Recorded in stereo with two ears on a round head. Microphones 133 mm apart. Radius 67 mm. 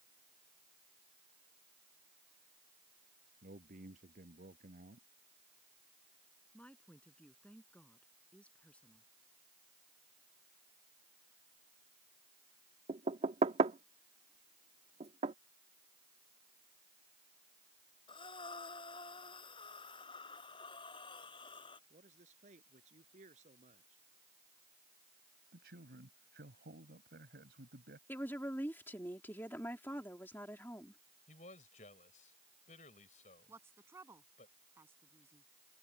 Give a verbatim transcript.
No beams have been broken out. My point of view, thank God, is personal. What is this fate which you fear so much? The children shall hold up their heads with the best. It was a relief to me to hear that my father was not at home. He was jealous, bitterly so. What's the trouble? But asked the Greasy.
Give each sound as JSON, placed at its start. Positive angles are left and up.
{"t": 3.4, "sound": "a man speaking", "side_deg": -60}
{"t": 6.5, "sound": "a woman speaking", "side_deg": 10}
{"t": 12.9, "sound": "knocking", "side_deg": -45}
{"t": 18.1, "sound": "breathing", "side_deg": 35}
{"t": 21.9, "sound": "a man speaking", "side_deg": -50}
{"t": 25.5, "sound": "a man speaking", "side_deg": -75}
{"t": 28.1, "sound": "a woman speaking", "side_deg": 15}
{"t": 31.3, "sound": "a man speaking", "side_deg": 55}
{"t": 33.5, "sound": "a woman speaking", "side_deg": -15}